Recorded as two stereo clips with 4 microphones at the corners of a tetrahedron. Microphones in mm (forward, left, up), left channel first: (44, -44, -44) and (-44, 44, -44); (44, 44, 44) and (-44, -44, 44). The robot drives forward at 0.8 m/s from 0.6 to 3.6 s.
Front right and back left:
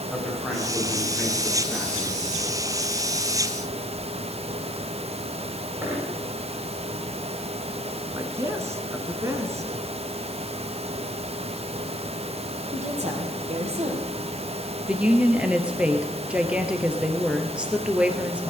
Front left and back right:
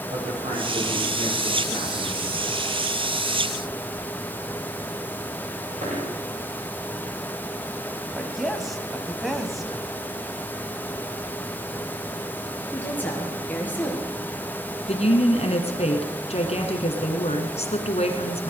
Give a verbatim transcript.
of the Francis Genesis passage. Yes, of the best. He did so very soon. The Union and its fate, gigantic as they were, slipped away from his mind.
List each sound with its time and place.
0.1 s a man speaking: 135° right, 7.5 m; by 2.4 s 140° right, 8.5 m
5.8 s a dropped coin: 155° right, 10 m
8.1 s a woman speaking: 140° left, 1.7 m
12.7 s a woman speaking: 120° left, 4 m
14.9 s a woman speaking: 55° left, 2.0 m